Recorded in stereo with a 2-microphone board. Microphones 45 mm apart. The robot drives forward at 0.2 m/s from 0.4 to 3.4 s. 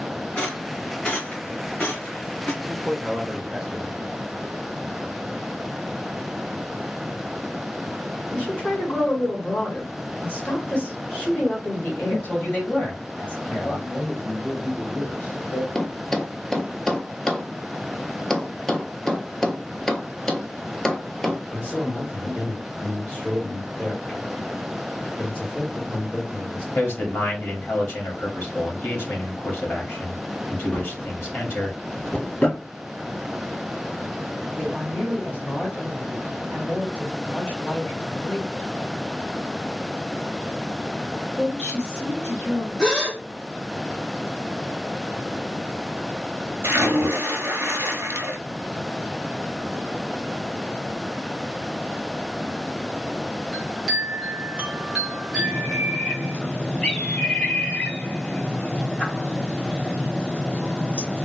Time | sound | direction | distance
0.3 | a rattle | 30° left (ahead or behind) | 2 m
2.6 | a man speaking | 20° right (ahead or behind) | 0.8 m
8.3 | a woman speaking | 35° left (ahead or behind) | 1.4 m
12.1 | a man speaking | 35° left (ahead or behind) | 1.6 m
13.6 | a man speaking | 55° left (ahead or behind) | 2 m
15.8 | a thud | 15° left (ahead or behind) | 0.6 m
21.5 | a man speaking | 20° left (ahead or behind) | 1.3 m
26.8 | a man speaking | 55° left (ahead or behind) | 1.5 m
30.7 | a drawer | 30° left (ahead or behind) | 1.8 m
34.6 | a woman speaking | 35° left (ahead or behind) | 1.6 m
41.4 | a woman speaking | 45° left (ahead or behind) | 1.8 m
42.8 | a gasp | 10° left (ahead or behind) | 1.4 m
46.6 | a splash | 65° right (ahead or behind) | 0.9 m
53.5 | a chime | 15° right (ahead or behind) | 1.5 m
55.4 | a bird | 30° left (ahead or behind) | 1.0 m